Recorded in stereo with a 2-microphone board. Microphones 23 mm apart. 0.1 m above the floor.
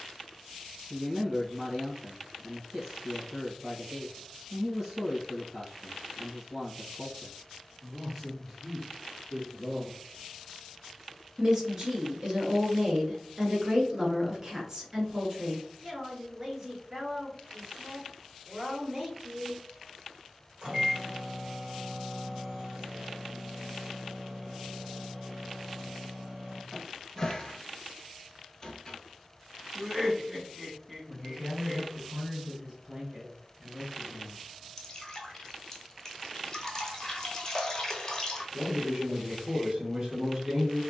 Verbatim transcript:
He remembered Marianta and a kiss he had heard by the gate, and he was sorry for Lukashka and his want of culture. Wasn't he with love? Miss G is an old maid and a great lover of cats and poultry. Get on, you lazy fellow, you can't, or I'll make you. He gathered up the corners of his blanket and looked at him. One division of the force in which the most dangerous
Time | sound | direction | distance
0.9 | a man speaking | 35° right (ahead or behind) | 2.0 m
7.8 | a man speaking | 5° left (ahead or behind) | 1.4 m
11.4 | a woman speaking | 25° right (ahead or behind) | 1.3 m
15.8 | a woman speaking | 20° right (ahead or behind) | 1.2 m
20.6 | a microwave | 30° right (ahead or behind) | 1.3 m
26.7 | a cupboard door | 30° left (ahead or behind) | 0.7 m
29.8 | laughter | 5° right (ahead or behind) | 1.2 m
31.1 | a man speaking | 20° right (ahead or behind) | 1.7 m
34.8 | dripping | 25° left (ahead or behind) | 0.9 m
38.5 | a man speaking | 20° right (ahead or behind) | 1.2 m